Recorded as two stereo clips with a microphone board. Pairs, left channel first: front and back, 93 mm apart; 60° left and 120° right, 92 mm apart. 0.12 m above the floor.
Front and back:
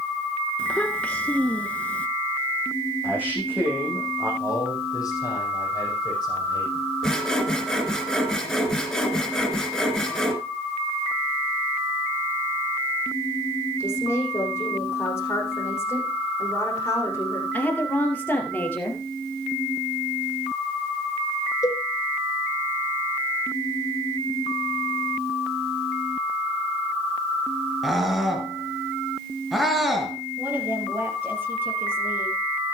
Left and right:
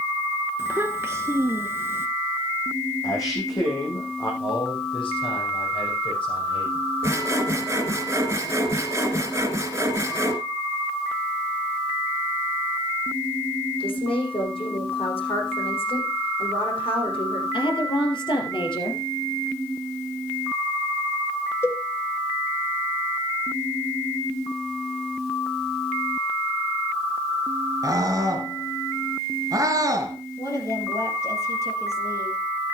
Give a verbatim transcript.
Puppy. As she came, I, all this time I've had a fix on Hayden. Dismay filled Julia Cloud's heart for an instant and brought a pallor to her. I had the wrong stunt, Major. Ah! Ah! One of them wept as he took his leave.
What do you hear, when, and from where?
0.6 s a child speaking: 70° right, 0.9 m
3.0 s a man speaking: 110° left, 6 m
4.4 s a man speaking: 55° left, 5.5 m
7.0 s sawing: 80° right, 2.0 m
13.8 s a woman speaking: 65° left, 6 m
17.5 s a woman speaking: 70° left, 3 m
21.6 s a cowbell: 15° left, 1.6 m
27.8 s a scream: 90° right, 1.9 m
30.4 s a woman speaking: 115° left, 4 m